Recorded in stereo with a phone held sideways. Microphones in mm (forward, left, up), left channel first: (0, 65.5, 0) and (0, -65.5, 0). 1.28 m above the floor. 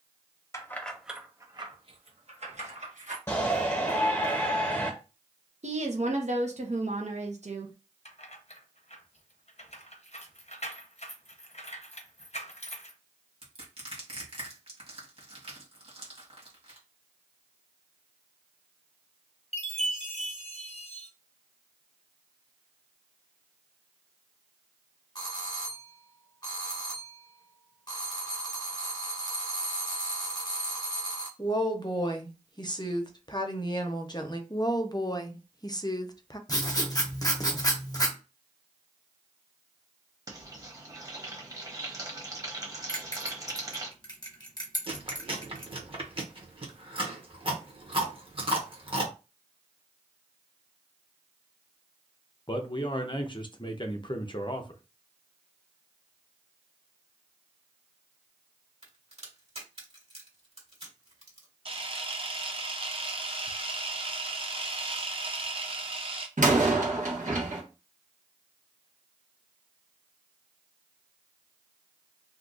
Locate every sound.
0.5 s keys jangling: 20° left (ahead or behind), 0.6 m; by 3.2 s 70° right (ahead or behind), 1.2 m
3.3 s a shout: 20° left (ahead or behind), 0.9 m
5.6 s a woman speaking: 60° right (ahead or behind), 0.9 m
8.1 s keys jangling: 55° left (ahead or behind), 0.6 m
13.4 s crushing: 50° right (ahead or behind), 1.4 m
19.5 s a chime: 55° left (ahead or behind), 0.7 m
25.1 s a doorbell: 35° left (ahead or behind), 1.1 m
31.4 s a woman speaking: 35° left (ahead or behind), 0.7 m
34.5 s a woman speaking: 30° left (ahead or behind), 0.5 m
36.5 s writing: 30° left (ahead or behind), 0.8 m
40.3 s frying: 25° right (ahead or behind), 1.1 m
42.9 s a bell: 30° left (ahead or behind), 1.1 m
44.9 s chewing: 45° right (ahead or behind), 1.0 m
52.5 s a man speaking: 35° left (ahead or behind), 0.5 m
58.8 s a crack: 55° right (ahead or behind), 1.8 m
61.6 s a camera shutter: 45° right (ahead or behind), 0.6 m
66.4 s a door slam: 75° right (ahead or behind), 1.1 m